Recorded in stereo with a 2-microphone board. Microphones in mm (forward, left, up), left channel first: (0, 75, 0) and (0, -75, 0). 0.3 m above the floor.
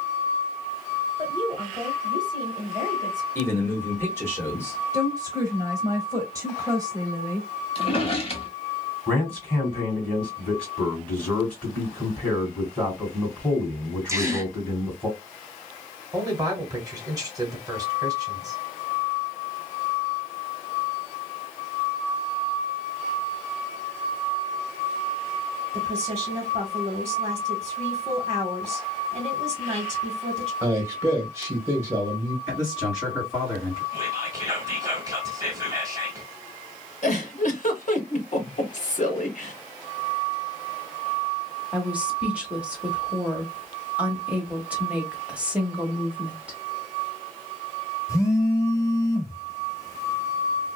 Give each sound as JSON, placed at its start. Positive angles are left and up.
{"t": 1.2, "sound": "a woman speaking", "side_deg": -25, "distance_m": 1.0}
{"t": 3.4, "sound": "a man speaking", "side_deg": 15, "distance_m": 1.5}
{"t": 4.9, "sound": "a woman speaking", "side_deg": -20, "distance_m": 0.9}
{"t": 7.8, "sound": "a drawer", "side_deg": 40, "distance_m": 0.7}
{"t": 9.1, "sound": "a man speaking", "side_deg": 5, "distance_m": 1.8}
{"t": 14.1, "sound": "a gasp", "side_deg": -20, "distance_m": 0.8}
{"t": 16.1, "sound": "a man speaking", "side_deg": -25, "distance_m": 1.4}
{"t": 25.7, "sound": "a woman speaking", "side_deg": -25, "distance_m": 1.5}
{"t": 30.6, "sound": "a man speaking", "side_deg": -20, "distance_m": 1.4}
{"t": 32.5, "sound": "a man speaking", "side_deg": -10, "distance_m": 1.9}
{"t": 33.9, "sound": "whispering", "side_deg": -20, "distance_m": 1.0}
{"t": 37.0, "sound": "a giggle", "side_deg": 55, "distance_m": 0.9}
{"t": 41.7, "sound": "a woman speaking", "side_deg": -10, "distance_m": 1.0}
{"t": 48.1, "sound": "a phone buzzing", "side_deg": 20, "distance_m": 0.7}